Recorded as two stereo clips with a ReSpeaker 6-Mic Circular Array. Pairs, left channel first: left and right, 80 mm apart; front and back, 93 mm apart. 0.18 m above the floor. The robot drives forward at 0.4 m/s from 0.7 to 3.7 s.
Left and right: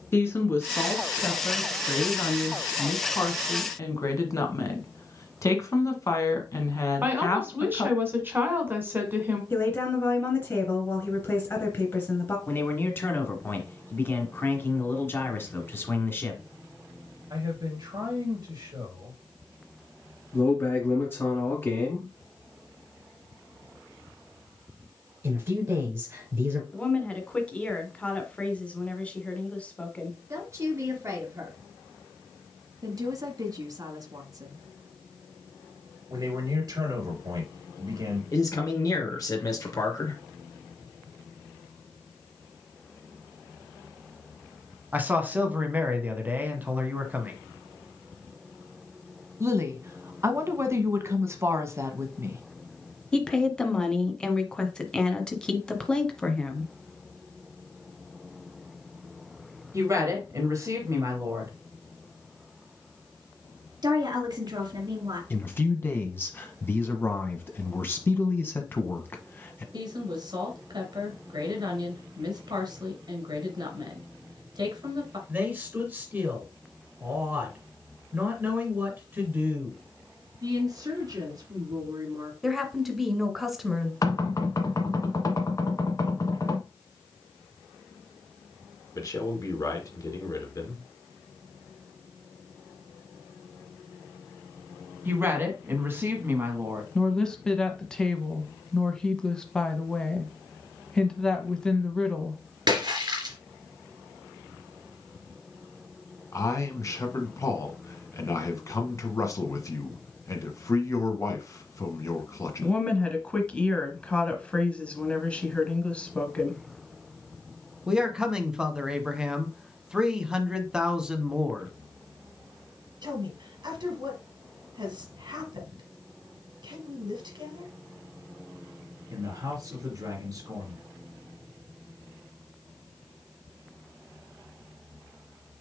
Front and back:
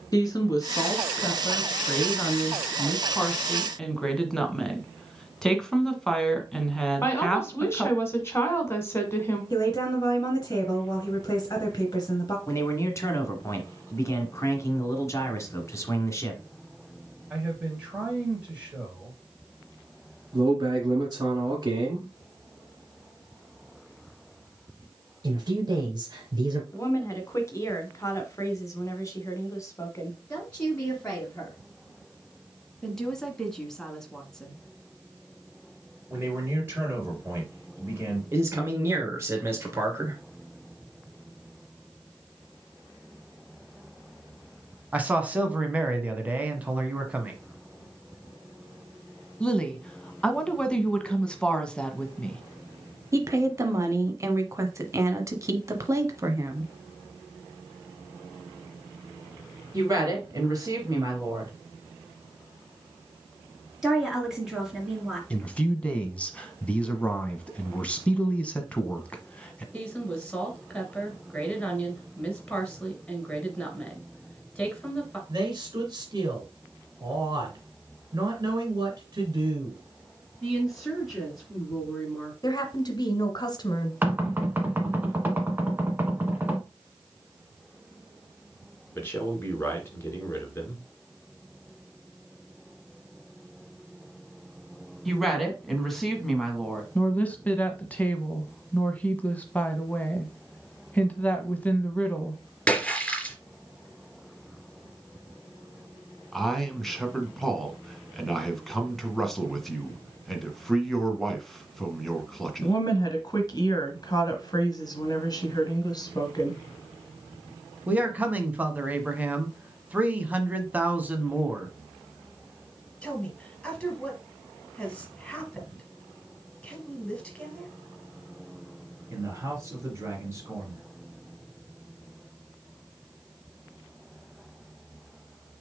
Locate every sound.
0.1 s a woman speaking: 35° left, 2 m; by 8.0 s 80° left, 1.6 m
7.0 s a woman speaking: 45° right, 1.9 m
9.5 s a woman speaking: 45° left, 2.5 m
12.5 s a man speaking: 40° left, 1.8 m
17.3 s a man speaking: 105° right, 3.5 m
20.3 s a man speaking: 145° left, 1.9 m
25.2 s a man speaking: 140° right, 3 m
26.7 s a woman speaking: 25° left, 1.8 m
30.3 s a woman speaking: 70° right, 1.8 m
32.8 s a woman speaking: 85° right, 1.8 m
36.1 s a man speaking: 120° right, 3.5 m
38.3 s a man speaking: 120° left, 2.5 m
44.9 s a man speaking: 125° right, 1.5 m
49.4 s a woman speaking: 75° right, 1.2 m
53.1 s a woman speaking: 160° left, 1.2 m
59.7 s a woman speaking: 135° right, 3.5 m
63.8 s a woman speaking: 95° right, 3 m
65.3 s a man speaking: 60° left, 1.1 m
69.7 s a woman speaking: 80° right, 3 m
75.3 s a man speaking: 150° right, 2.5 m
80.4 s a woman speaking: 90° right, 2.5 m
82.4 s a woman speaking: 5° right, 1.5 m
84.0 s knocking: 115° left, 1.5 m
89.0 s a man speaking: 60° left, 2.5 m
95.0 s a woman speaking: 85° right, 1.8 m
97.0 s a woman speaking: 25° left, 1.1 m
102.7 s a splash: 75° right, 3.5 m
106.3 s a man speaking: 85° left, 1.6 m
112.6 s a woman speaking: 20° left, 1.9 m
117.9 s a man speaking: 150° right, 1.1 m
123.0 s a woman speaking: 80° right, 3.5 m
129.1 s a man speaking: 125° right, 3.5 m